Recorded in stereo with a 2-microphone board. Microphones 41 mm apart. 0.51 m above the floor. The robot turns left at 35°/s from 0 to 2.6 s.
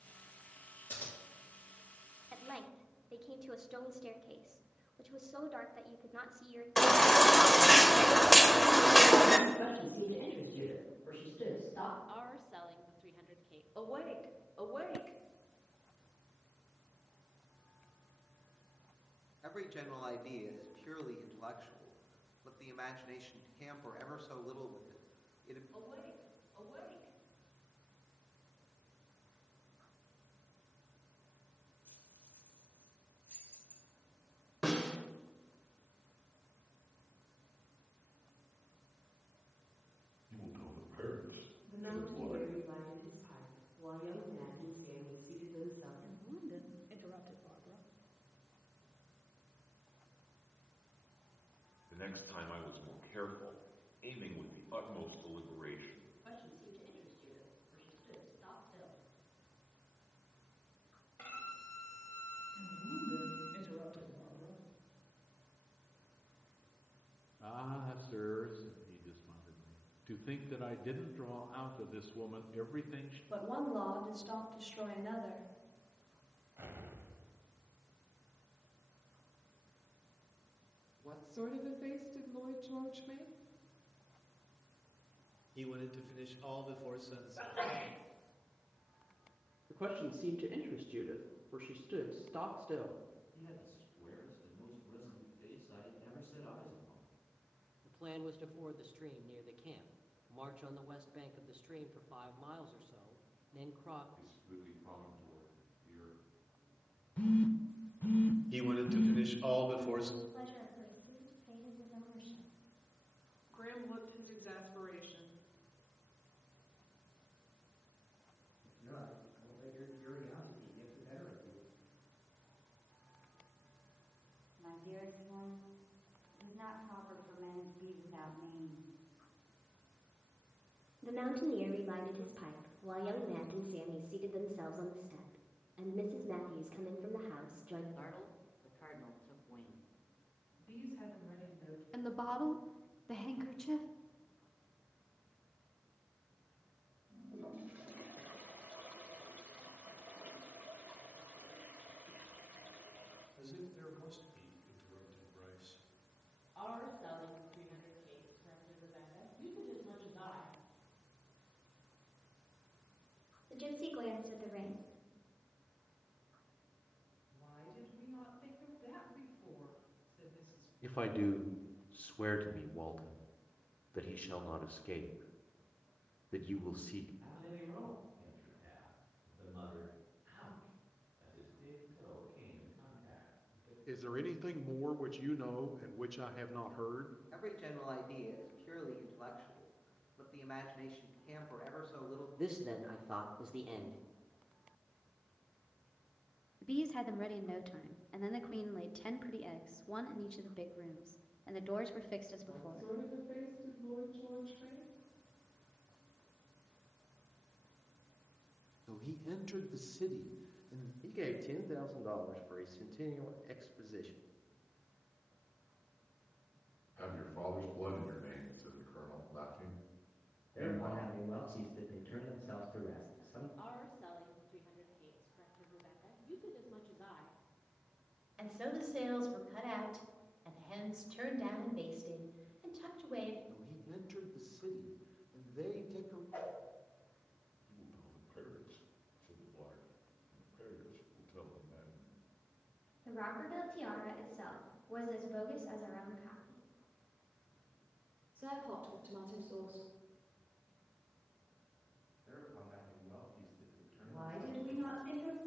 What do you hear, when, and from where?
0.9 s scissors: 75° left (ahead or behind), 2.5 m; by 1.1 s 65° left (ahead or behind), 2.5 m
2.3 s a woman speaking: 20° right (ahead or behind), 0.9 m; by 6.7 s 10° right (ahead or behind), 0.9 m
6.8 s a baby crying: 5° left (ahead or behind), 0.8 m
9.5 s a woman speaking: 75° left (ahead or behind), 3.5 m
12.1 s a woman speaking: 10° right (ahead or behind), 0.8 m
13.8 s a woman speaking: 5° left (ahead or behind), 1.0 m
19.4 s a man speaking: 15° left (ahead or behind), 0.9 m
25.7 s a woman speaking: 10° left (ahead or behind), 3.5 m
31.9 s keys jangling: 60° left (ahead or behind), 2.5 m
34.6 s a snare drum: 20° left (ahead or behind), 1.6 m
40.3 s a man speaking: 60° right (ahead or behind), 3 m
41.7 s a woman speaking: 45° right (ahead or behind), 3 m
46.0 s a woman speaking: 45° right (ahead or behind), 0.9 m
51.9 s a man speaking: 55° left (ahead or behind), 1.4 m
56.1 s a woman speaking: 30° left (ahead or behind), 5.5 m
61.2 s a violin: 70° left (ahead or behind), 2.5 m
62.5 s a woman speaking: 5° left (ahead or behind), 4.5 m
67.4 s a man speaking: 30° left (ahead or behind), 0.7 m
73.3 s a woman speaking: 5° left (ahead or behind), 1.6 m
76.6 s an explosion: 85° right, 0.7 m
81.0 s a woman speaking: centre (ahead or behind), 1.1 m
85.5 s a man speaking: 10° right (ahead or behind), 1.4 m
87.4 s a sneeze: 40° left (ahead or behind), 3.5 m
89.7 s a woman speaking: 45° right (ahead or behind), 0.9 m
93.3 s a man speaking: 80° left, 5 m
97.8 s a man speaking: 25° right (ahead or behind), 0.9 m
104.2 s a man speaking: 15° right (ahead or behind), 5.5 m
107.2 s a phone buzzing: 40° left (ahead or behind), 0.6 m
108.5 s a man speaking: 20° right (ahead or behind), 1.8 m
110.2 s a woman speaking: 45° left (ahead or behind), 5 m
113.5 s a woman speaking: 45° left (ahead or behind), 1.6 m
118.6 s a man speaking: 70° left (ahead or behind), 5.5 m
124.6 s a woman speaking: 55° right (ahead or behind), 3 m
131.0 s a woman speaking: 35° right (ahead or behind), 0.9 m
137.9 s a man speaking: 40° left (ahead or behind), 1.4 m
140.6 s a woman speaking: 60° left (ahead or behind), 4 m
141.9 s a woman speaking: 10° left (ahead or behind), 0.7 m
147.1 s a toilet flushing: 50° right (ahead or behind), 1.3 m
153.4 s a man speaking: 10° right (ahead or behind), 3 m
156.6 s a woman speaking: 35° left (ahead or behind), 3.5 m
163.5 s a woman speaking: 25° right (ahead or behind), 2 m
167.3 s a woman speaking: 35° left (ahead or behind), 4 m
170.8 s a man speaking: 40° left (ahead or behind), 1.0 m
177.2 s a man speaking: 75° right (ahead or behind), 3.5 m
183.9 s a man speaking: centre (ahead or behind), 0.8 m
187.3 s a man speaking: 25° left (ahead or behind), 1.1 m
192.4 s a man speaking: 15° right (ahead or behind), 0.8 m
196.6 s a woman speaking: 25° left (ahead or behind), 0.7 m
202.4 s a woman speaking: 20° left (ahead or behind), 3.5 m
208.9 s a man speaking: 15° right (ahead or behind), 0.8 m
211.0 s a man speaking: 5° left (ahead or behind), 0.9 m
217.0 s a man speaking: 65° left (ahead or behind), 5 m
220.6 s a man speaking: 60° left (ahead or behind), 2.5 m
223.6 s a woman speaking: 40° left (ahead or behind), 1.0 m
228.4 s a woman speaking: 20° right (ahead or behind), 2 m
233.5 s a man speaking: 5° right (ahead or behind), 1.4 m
236.3 s a whoosh: 50° left (ahead or behind), 2.5 m
237.7 s a man speaking: 35° left (ahead or behind), 2 m
243.1 s a woman speaking: 30° left (ahead or behind), 3.5 m
248.3 s a woman speaking: 60° right (ahead or behind), 1.6 m
252.2 s a man speaking: centre (ahead or behind), 3 m
254.0 s a woman speaking: 20° right (ahead or behind), 3.5 m